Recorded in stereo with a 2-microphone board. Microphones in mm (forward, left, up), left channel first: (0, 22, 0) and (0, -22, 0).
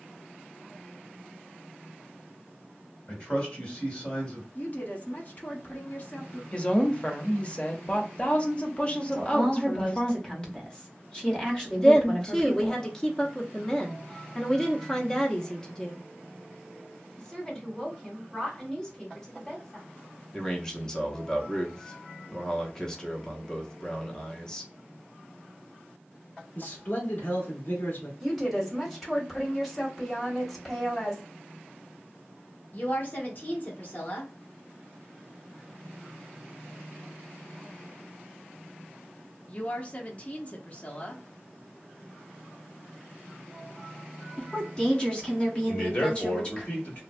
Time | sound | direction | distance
3.1 | a man speaking | 25° left (ahead or behind) | 1.6 m
4.5 | a woman speaking | 40° left (ahead or behind) | 0.9 m
6.5 | a woman speaking | 30° left (ahead or behind) | 0.7 m
9.1 | a woman speaking | 20° left (ahead or behind) | 1.0 m
11.8 | a woman speaking | 15° left (ahead or behind) | 0.7 m
17.2 | a woman speaking | 15° left (ahead or behind) | 1.7 m
20.3 | a man speaking | 15° left (ahead or behind) | 0.7 m
26.6 | a man speaking | 40° left (ahead or behind) | 1.4 m
28.2 | a woman speaking | centre (ahead or behind) | 1.4 m
32.7 | a woman speaking | 45° left (ahead or behind) | 1.0 m
39.5 | a woman speaking | 30° left (ahead or behind) | 0.7 m
44.4 | a woman speaking | 25° left (ahead or behind) | 1.1 m
45.7 | a man speaking | 40° left (ahead or behind) | 1.7 m